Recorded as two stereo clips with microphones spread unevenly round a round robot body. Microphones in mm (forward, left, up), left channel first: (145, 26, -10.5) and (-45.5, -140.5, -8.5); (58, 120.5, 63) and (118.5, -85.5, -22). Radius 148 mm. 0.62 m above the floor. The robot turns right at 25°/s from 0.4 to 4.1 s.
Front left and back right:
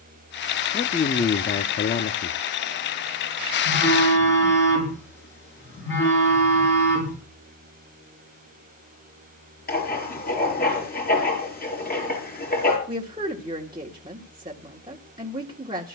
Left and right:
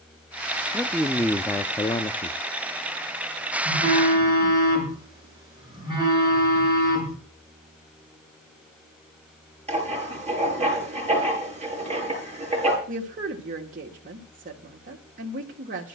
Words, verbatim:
What do you mean by a calamity? We have heard of your engagement, said Martha, and we congratulate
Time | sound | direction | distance
0.7 | a man speaking | 15° right | 0.8 m
3.6 | a phone buzzing | 15° right | 9 m
9.7 | writing | 15° right | 6 m
12.9 | a woman speaking | 70° right | 1.7 m